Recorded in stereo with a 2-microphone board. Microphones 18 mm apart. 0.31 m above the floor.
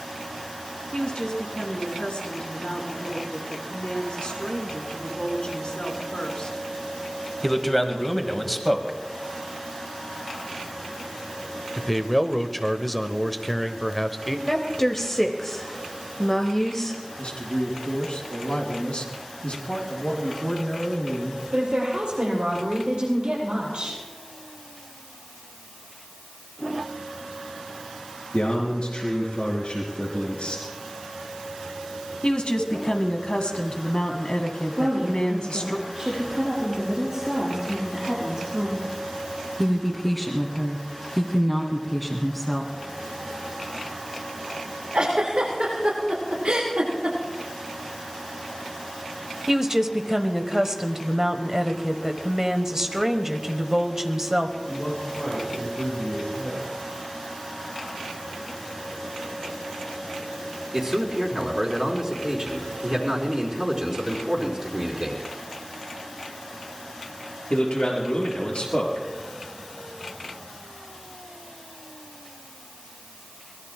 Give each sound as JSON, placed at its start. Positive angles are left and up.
{"t": 0.9, "sound": "a woman speaking", "side_deg": 65, "distance_m": 4.5}
{"t": 7.4, "sound": "a man speaking", "side_deg": 10, "distance_m": 2.0}
{"t": 11.8, "sound": "a man speaking", "side_deg": 15, "distance_m": 0.9}
{"t": 14.5, "sound": "a woman speaking", "side_deg": 30, "distance_m": 1.3}
{"t": 17.2, "sound": "a man speaking", "side_deg": 70, "distance_m": 4.0}
{"t": 21.5, "sound": "a woman speaking", "side_deg": -65, "distance_m": 9.0}
{"t": 28.3, "sound": "a man speaking", "side_deg": 75, "distance_m": 4.5}
{"t": 32.2, "sound": "a woman speaking", "side_deg": 65, "distance_m": 2.5}
{"t": 34.8, "sound": "a woman speaking", "side_deg": -35, "distance_m": 6.5}
{"t": 39.6, "sound": "a woman speaking", "side_deg": 15, "distance_m": 2.5}
{"t": 44.9, "sound": "a giggle", "side_deg": -85, "distance_m": 6.0}
{"t": 49.5, "sound": "a woman speaking", "side_deg": -25, "distance_m": 1.5}
{"t": 54.6, "sound": "a man speaking", "side_deg": 70, "distance_m": 9.0}
{"t": 60.7, "sound": "a man speaking", "side_deg": -35, "distance_m": 4.5}
{"t": 67.5, "sound": "a man speaking", "side_deg": 75, "distance_m": 6.0}